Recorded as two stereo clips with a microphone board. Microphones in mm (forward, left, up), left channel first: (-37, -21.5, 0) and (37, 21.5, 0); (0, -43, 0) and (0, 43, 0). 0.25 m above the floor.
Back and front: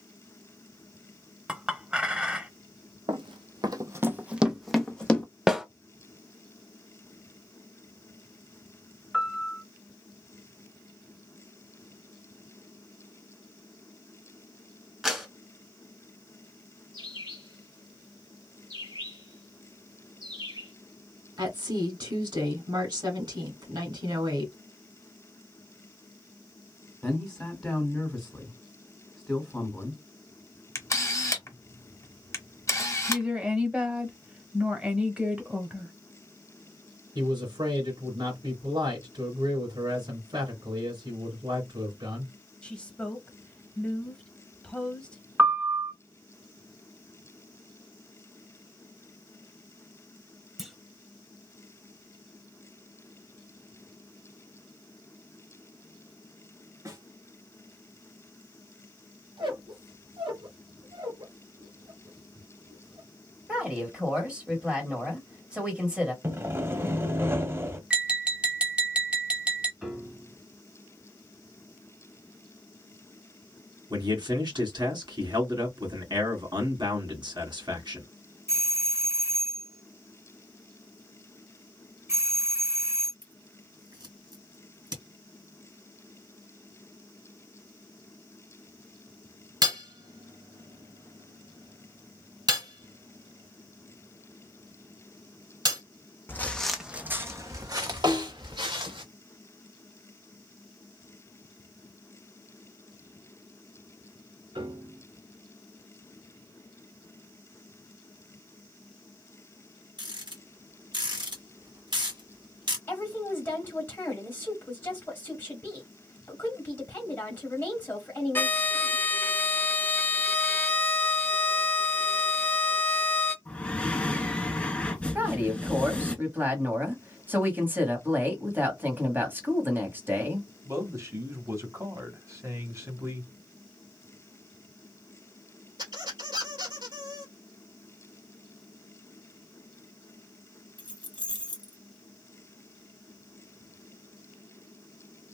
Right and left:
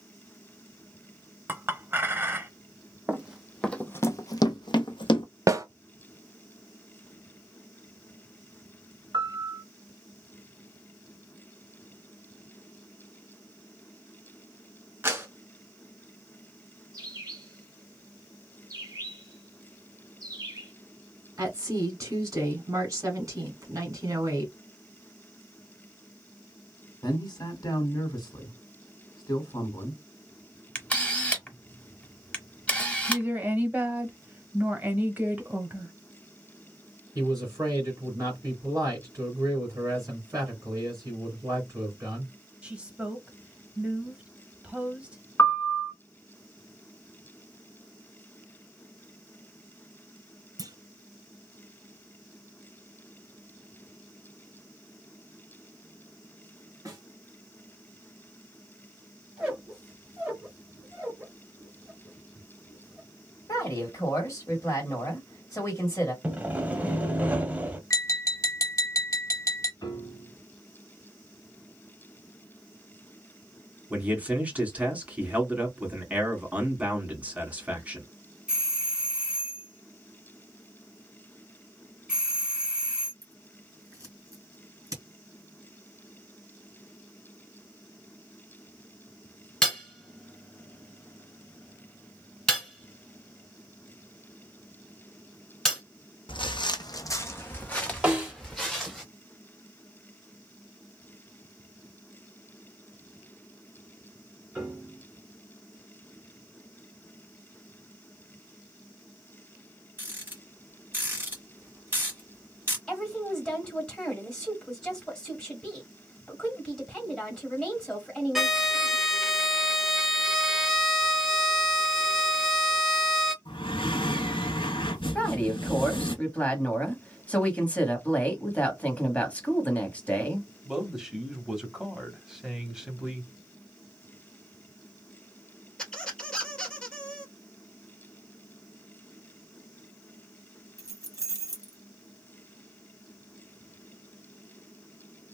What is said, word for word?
At sea, Tuesday, March seventeenth, nineteen oh eight. Then he sat down nervously, still fumbling. Neither any bad nor any good odor. He was afraid it would not be polite to agree with her as emphatically as he would like to have done. She spoke, moved, posed. Of course, replied Nora, so we can sit up. When he had finished his task, he held it up with an air of unbounded satisfaction. Everything was done to a turn, and the soup was just what soup should be, but couldn't be depended on to remain so for anyone. Friday, of course, replied Nora, so we can sit up late without thinking about school the next day. Above the shoes was a card, saying simply,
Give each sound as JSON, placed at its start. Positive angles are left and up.
{"t": 1.5, "sound": "a clink", "azimuth_deg": 95, "distance_m": 0.5}
{"t": 3.1, "sound": "running footsteps", "azimuth_deg": 20, "distance_m": 0.6}
{"t": 5.5, "sound": "a snare drum", "azimuth_deg": 110, "distance_m": 0.5}
{"t": 9.1, "sound": "a piano", "azimuth_deg": 110, "distance_m": 0.6}
{"t": 15.0, "sound": "a clap", "azimuth_deg": 110, "distance_m": 1.2}
{"t": 16.9, "sound": "a bird", "azimuth_deg": 50, "distance_m": 1.8}
{"t": 21.4, "sound": "a woman speaking", "azimuth_deg": 50, "distance_m": 2.0}
{"t": 27.0, "sound": "a man speaking", "azimuth_deg": -70, "distance_m": 1.6}
{"t": 30.8, "sound": "a camera shutter", "azimuth_deg": -150, "distance_m": 1.0}
{"t": 33.1, "sound": "a woman speaking", "azimuth_deg": 80, "distance_m": 1.1}
{"t": 37.1, "sound": "a man speaking", "azimuth_deg": 45, "distance_m": 1.9}
{"t": 42.6, "sound": "a woman speaking", "azimuth_deg": 145, "distance_m": 0.9}
{"t": 45.4, "sound": "a piano", "azimuth_deg": -35, "distance_m": 0.8}
{"t": 50.6, "sound": "a clunk", "azimuth_deg": 115, "distance_m": 0.6}
{"t": 56.9, "sound": "a snare drum", "azimuth_deg": 65, "distance_m": 2.0}
{"t": 59.4, "sound": "a squeak", "azimuth_deg": 20, "distance_m": 2.0}
{"t": 63.5, "sound": "a woman speaking", "azimuth_deg": -50, "distance_m": 1.8}
{"t": 66.2, "sound": "sawing", "azimuth_deg": 45, "distance_m": 0.6}
{"t": 67.9, "sound": "tapping", "azimuth_deg": -45, "distance_m": 1.2}
{"t": 69.8, "sound": "a piano", "azimuth_deg": -60, "distance_m": 1.4}
{"t": 73.9, "sound": "a man speaking", "azimuth_deg": 20, "distance_m": 1.9}
{"t": 78.5, "sound": "a doorbell", "azimuth_deg": 25, "distance_m": 2.0}
{"t": 83.2, "sound": "scissors", "azimuth_deg": 50, "distance_m": 2.5}
{"t": 89.6, "sound": "hammering", "azimuth_deg": -5, "distance_m": 1.6}
{"t": 96.3, "sound": "footsteps", "azimuth_deg": -85, "distance_m": 0.7}
{"t": 98.0, "sound": "a snare drum", "azimuth_deg": 25, "distance_m": 2.5}
{"t": 104.5, "sound": "a piano", "azimuth_deg": 25, "distance_m": 2.0}
{"t": 110.0, "sound": "a rattle", "azimuth_deg": 30, "distance_m": 1.8}
{"t": 112.9, "sound": "a woman speaking", "azimuth_deg": -160, "distance_m": 1.3}
{"t": 118.3, "sound": "a violin", "azimuth_deg": 175, "distance_m": 0.6}
{"t": 123.5, "sound": "breathing", "azimuth_deg": -75, "distance_m": 0.7}
{"t": 125.2, "sound": "a woman speaking", "azimuth_deg": -25, "distance_m": 1.2}
{"t": 130.7, "sound": "a man speaking", "azimuth_deg": 15, "distance_m": 1.1}
{"t": 135.8, "sound": "a squeak", "azimuth_deg": -10, "distance_m": 1.3}
{"t": 140.8, "sound": "keys jangling", "azimuth_deg": 40, "distance_m": 2.0}